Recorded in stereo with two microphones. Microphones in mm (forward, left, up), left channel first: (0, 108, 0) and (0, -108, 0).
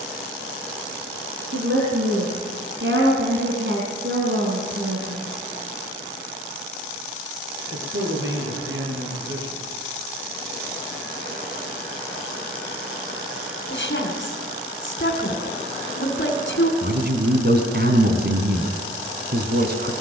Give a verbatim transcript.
He looked at me. Darryl bent his head, still low and cynical. It's sort of aimed at the animal position. The shafts. Stucco. Looked like two... Where did you read those animals in you? His voice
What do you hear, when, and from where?
1.5 s a woman speaking: 60° right (ahead or behind), 3.5 m
7.7 s a man speaking: 60° right (ahead or behind), 6 m
13.7 s a woman speaking: 55° left (ahead or behind), 2.5 m
16.8 s a man speaking: 50° right (ahead or behind), 2.5 m